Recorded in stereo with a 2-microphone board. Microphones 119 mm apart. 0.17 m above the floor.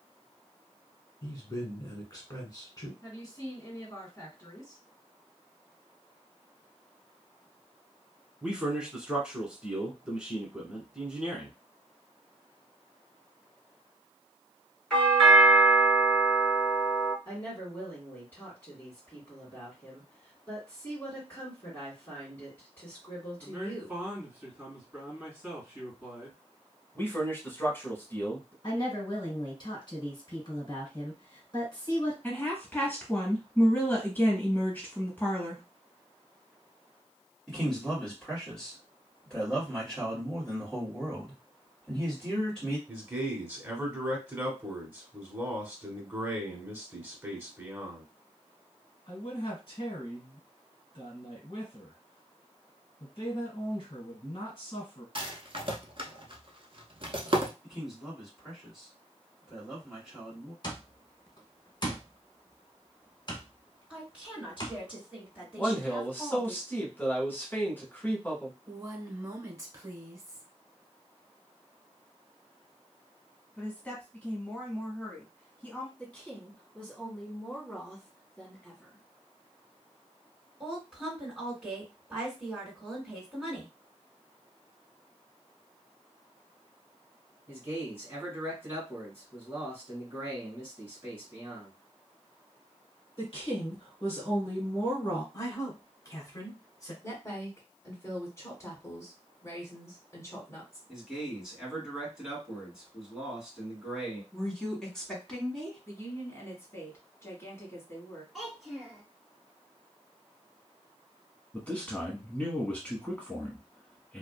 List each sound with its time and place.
1.2 s a man speaking: 35° left (ahead or behind), 1.5 m
3.0 s a woman speaking: 30° left (ahead or behind), 1.9 m
8.4 s a man speaking: 10° right (ahead or behind), 1.2 m
14.9 s a doorbell: 10° left (ahead or behind), 1.9 m
17.2 s a woman speaking: 15° left (ahead or behind), 1.8 m
23.4 s a man speaking: 15° right (ahead or behind), 2.5 m
26.9 s a man speaking: 20° left (ahead or behind), 1.0 m
28.6 s a woman speaking: 40° left (ahead or behind), 1.6 m
32.2 s a woman speaking: 15° left (ahead or behind), 1.0 m
37.5 s a man speaking: 5° left (ahead or behind), 1.8 m
42.9 s a man speaking: 20° right (ahead or behind), 1.0 m
49.1 s a man speaking: 40° left (ahead or behind), 1.6 m
55.1 s a rattle: 50° right (ahead or behind), 0.5 m
57.6 s a man speaking: 5° right (ahead or behind), 2 m
60.6 s an alarm clock: 40° left (ahead or behind), 0.7 m
63.9 s a woman speaking: 10° right (ahead or behind), 2 m
65.6 s a man speaking: 15° left (ahead or behind), 1.0 m
68.7 s a woman speaking: 30° right (ahead or behind), 1.1 m
73.6 s a woman speaking: 15° left (ahead or behind), 1.0 m
76.0 s a woman speaking: 10° left (ahead or behind), 1.4 m
80.6 s a woman speaking: 10° right (ahead or behind), 2 m
87.5 s a man speaking: 20° right (ahead or behind), 1.5 m
93.2 s a woman speaking: 40° left (ahead or behind), 1.5 m
95.3 s a man speaking: 35° left (ahead or behind), 1.3 m
97.0 s a woman speaking: 25° left (ahead or behind), 1.5 m
100.9 s a man speaking: 5° right (ahead or behind), 1.7 m
104.3 s a woman speaking: 5° left (ahead or behind), 1.3 m
105.9 s a woman speaking: 25° left (ahead or behind), 1.2 m
108.3 s a child speaking: 5° right (ahead or behind), 1.4 m
111.5 s a man speaking: 10° left (ahead or behind), 1.2 m